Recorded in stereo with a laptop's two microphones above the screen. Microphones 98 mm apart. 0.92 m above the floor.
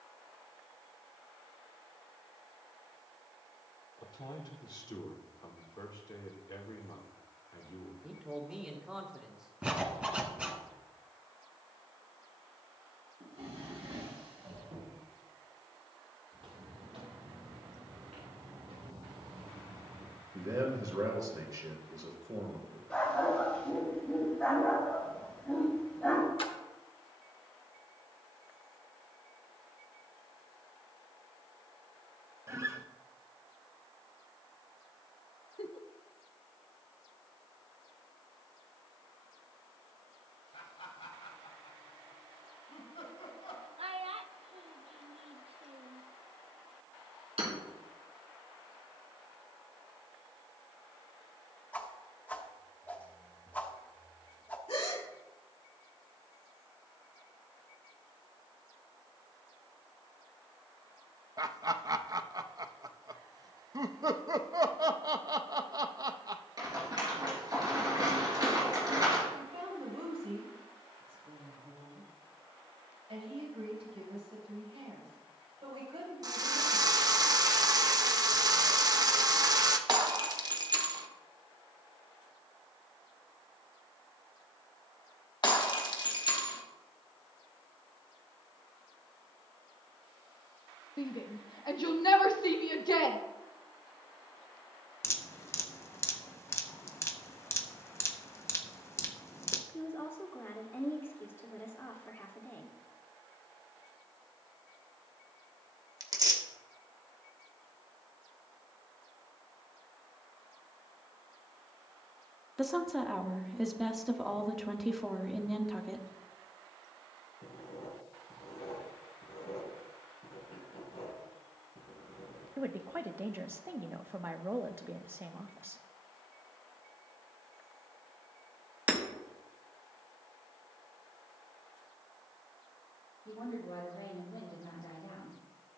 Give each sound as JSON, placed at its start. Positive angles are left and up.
{"t": 4.0, "sound": "a man speaking", "side_deg": 55, "distance_m": 2.5}
{"t": 8.0, "sound": "a man speaking", "side_deg": -5, "distance_m": 2.5}
{"t": 9.6, "sound": "a zipper", "side_deg": -10, "distance_m": 2.0}
{"t": 13.2, "sound": "a drawer", "side_deg": -75, "distance_m": 4.0}
{"t": 16.3, "sound": "footsteps", "side_deg": -65, "distance_m": 5.0}
{"t": 20.3, "sound": "a man speaking", "side_deg": -40, "distance_m": 3.0}
{"t": 22.9, "sound": "a dog barking", "side_deg": 10, "distance_m": 2.5}
{"t": 26.4, "sound": "a splash", "side_deg": 60, "distance_m": 0.9}
{"t": 32.5, "sound": "a guitar", "side_deg": -30, "distance_m": 0.5}
{"t": 35.6, "sound": "a giggle", "side_deg": 65, "distance_m": 0.8}
{"t": 40.5, "sound": "laughter", "side_deg": 70, "distance_m": 5.0}
{"t": 43.8, "sound": "a child speaking", "side_deg": -75, "distance_m": 0.6}
{"t": 47.4, "sound": "hammering", "side_deg": -80, "distance_m": 4.0}
{"t": 51.7, "sound": "a whoosh", "side_deg": 15, "distance_m": 1.3}
{"t": 54.7, "sound": "a gasp", "side_deg": 70, "distance_m": 3.0}
{"t": 61.4, "sound": "laughter", "side_deg": -40, "distance_m": 0.7}
{"t": 66.6, "sound": "a rattle", "side_deg": -45, "distance_m": 3.5}
{"t": 69.3, "sound": "a woman speaking", "side_deg": -75, "distance_m": 4.5}
{"t": 76.2, "sound": "a drill", "side_deg": -40, "distance_m": 0.8}
{"t": 79.9, "sound": "breaking glass", "side_deg": -40, "distance_m": 0.8}
{"t": 85.4, "sound": "breaking glass", "side_deg": 45, "distance_m": 1.2}
{"t": 91.0, "sound": "a shout", "side_deg": 45, "distance_m": 1.3}
{"t": 95.0, "sound": "dripping", "side_deg": 25, "distance_m": 0.7}
{"t": 99.7, "sound": "a woman speaking", "side_deg": 25, "distance_m": 2.5}
{"t": 106.0, "sound": "tearing paper", "side_deg": -35, "distance_m": 1.2}
{"t": 112.6, "sound": "a woman speaking", "side_deg": 0, "distance_m": 1.4}
{"t": 117.4, "sound": "writing", "side_deg": 90, "distance_m": 5.0}
{"t": 122.6, "sound": "a woman speaking", "side_deg": -20, "distance_m": 0.9}
{"t": 128.9, "sound": "hammering", "side_deg": -15, "distance_m": 1.0}
{"t": 133.2, "sound": "a woman speaking", "side_deg": 40, "distance_m": 5.5}